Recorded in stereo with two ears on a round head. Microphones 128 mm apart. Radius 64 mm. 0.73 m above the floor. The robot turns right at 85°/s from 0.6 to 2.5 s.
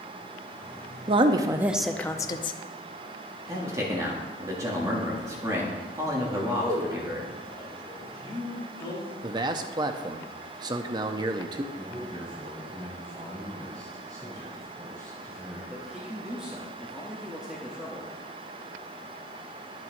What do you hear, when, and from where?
1.1 s a woman speaking: 65° right, 0.6 m; by 2.6 s 55° left, 0.6 m
3.5 s a man speaking: 20° right (ahead or behind), 1.6 m
6.6 s a man speaking: 20° left (ahead or behind), 3 m
9.2 s a man speaking: 30° right (ahead or behind), 0.7 m
11.7 s a man speaking: 25° right (ahead or behind), 4.5 m
15.7 s a man speaking: 5° right (ahead or behind), 1.1 m